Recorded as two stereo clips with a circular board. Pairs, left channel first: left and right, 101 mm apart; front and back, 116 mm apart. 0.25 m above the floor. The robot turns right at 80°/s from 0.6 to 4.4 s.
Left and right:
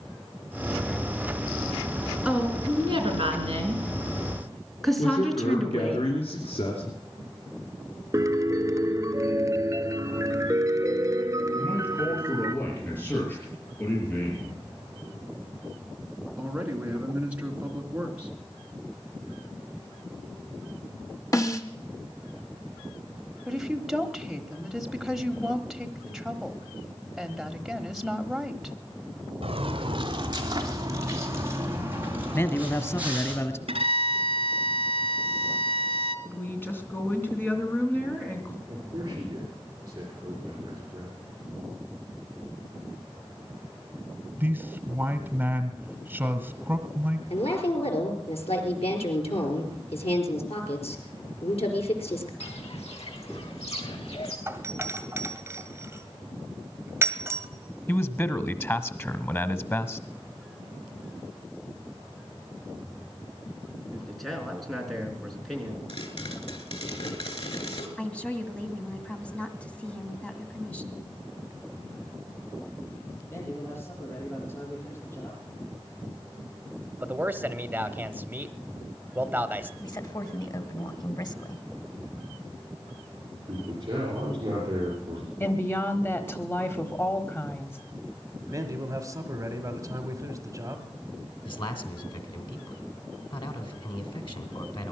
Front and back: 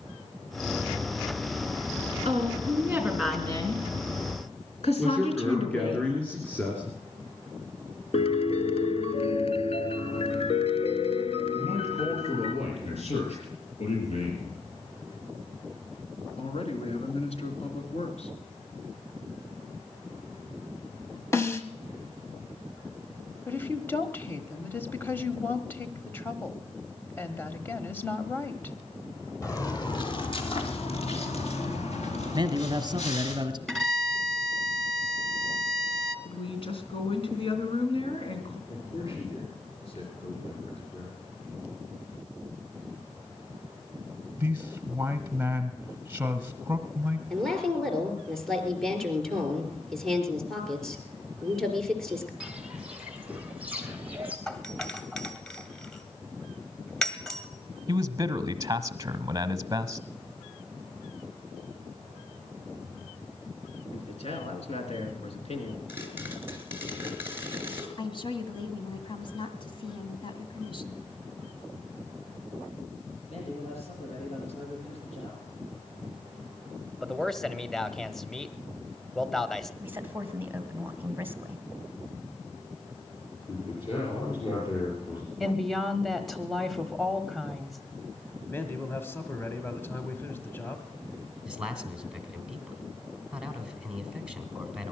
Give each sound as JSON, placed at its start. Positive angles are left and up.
{"t": 2.2, "sound": "a woman speaking", "azimuth_deg": -170, "distance_m": 3.5}
{"t": 5.0, "sound": "a man speaking", "azimuth_deg": 80, "distance_m": 3.0}
{"t": 8.1, "sound": "a piano", "azimuth_deg": -30, "distance_m": 0.9}
{"t": 11.6, "sound": "a man speaking", "azimuth_deg": 20, "distance_m": 6.0}
{"t": 16.4, "sound": "a man speaking", "azimuth_deg": -15, "distance_m": 3.0}
{"t": 21.3, "sound": "a snare drum", "azimuth_deg": 55, "distance_m": 1.4}
{"t": 23.5, "sound": "a woman speaking", "azimuth_deg": -10, "distance_m": 1.2}
{"t": 29.4, "sound": "footsteps", "azimuth_deg": -65, "distance_m": 2.5}
{"t": 32.3, "sound": "a man speaking", "azimuth_deg": 145, "distance_m": 1.3}
{"t": 33.7, "sound": "a violin", "azimuth_deg": -90, "distance_m": 1.2}
{"t": 36.2, "sound": "a woman speaking", "azimuth_deg": 25, "distance_m": 3.0}
{"t": 38.7, "sound": "a man speaking", "azimuth_deg": -35, "distance_m": 4.0}
{"t": 44.4, "sound": "a man speaking", "azimuth_deg": -130, "distance_m": 1.1}
{"t": 47.3, "sound": "a woman speaking", "azimuth_deg": 85, "distance_m": 4.0}
{"t": 52.4, "sound": "footsteps", "azimuth_deg": 95, "distance_m": 2.5}
{"t": 54.5, "sound": "a doorbell", "azimuth_deg": -80, "distance_m": 1.5}
{"t": 57.9, "sound": "a man speaking", "azimuth_deg": 140, "distance_m": 1.2}
{"t": 63.9, "sound": "a man speaking", "azimuth_deg": 0, "distance_m": 3.5}
{"t": 65.9, "sound": "a pop", "azimuth_deg": 110, "distance_m": 3.0}
{"t": 68.0, "sound": "a woman speaking", "azimuth_deg": 15, "distance_m": 2.0}
{"t": 73.3, "sound": "a man speaking", "azimuth_deg": 25, "distance_m": 9.5}
{"t": 77.0, "sound": "a man speaking", "azimuth_deg": -80, "distance_m": 1.0}
{"t": 79.8, "sound": "a woman speaking", "azimuth_deg": 115, "distance_m": 1.6}
{"t": 83.5, "sound": "a man speaking", "azimuth_deg": -35, "distance_m": 6.0}
{"t": 85.4, "sound": "a woman speaking", "azimuth_deg": 85, "distance_m": 1.1}
{"t": 88.5, "sound": "a man speaking", "azimuth_deg": -60, "distance_m": 1.3}
{"t": 91.5, "sound": "a man speaking", "azimuth_deg": 100, "distance_m": 2.5}